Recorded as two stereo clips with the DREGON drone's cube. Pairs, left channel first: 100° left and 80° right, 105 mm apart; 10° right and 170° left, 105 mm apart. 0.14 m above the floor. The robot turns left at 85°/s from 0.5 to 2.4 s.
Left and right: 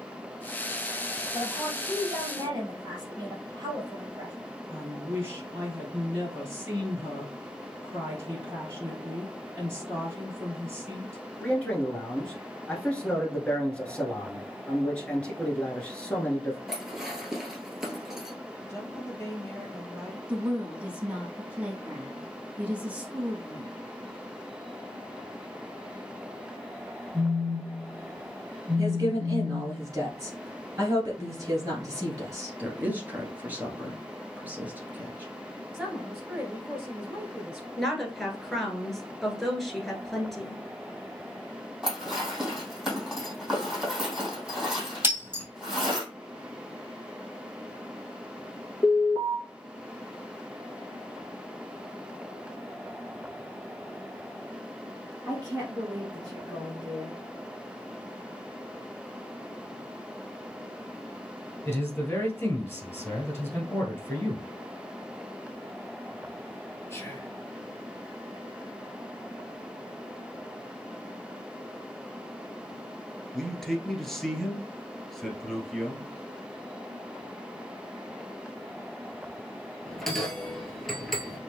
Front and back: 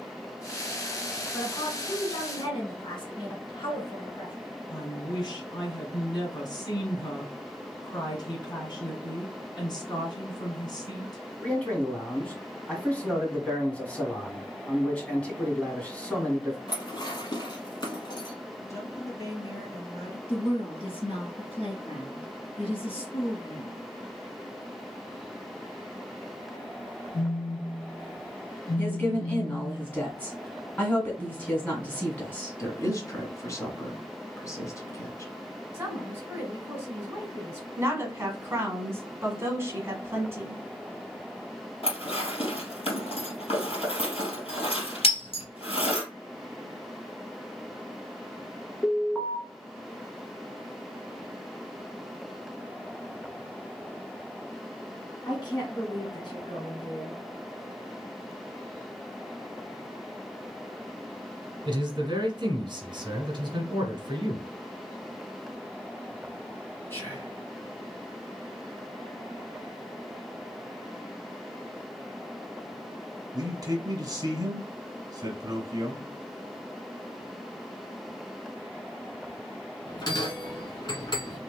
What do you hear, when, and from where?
1.3 s a woman speaking: 55° left, 1.7 m; by 4.3 s 35° right, 1.7 m
4.7 s a woman speaking: 25° right, 2 m
11.4 s a man speaking: 40° left, 1.4 m
16.7 s dishes clattering: 5° left, 1.3 m
18.6 s a woman speaking: 45° left, 2.5 m
20.3 s a woman speaking: 5° right, 2.5 m
27.1 s a phone buzzing: straight ahead, 2 m
28.8 s a woman speaking: 70° right, 1.9 m
32.6 s a woman speaking: 20° right, 1.4 m
35.7 s a woman speaking: 145° right, 1.1 m
37.8 s a woman speaking: 175° right, 1.1 m
41.8 s dishes clattering: 5° left, 2.5 m
45.0 s breaking glass: 10° right, 1.9 m
48.8 s an alarm: 65° left, 1.1 m
55.2 s a woman speaking: 25° right, 2 m
61.6 s a man speaking: 160° left, 1.6 m
66.9 s whispering: 50° left, 1.9 m
73.3 s a man speaking: 175° right, 1.3 m
79.9 s a bell: 15° left, 1.3 m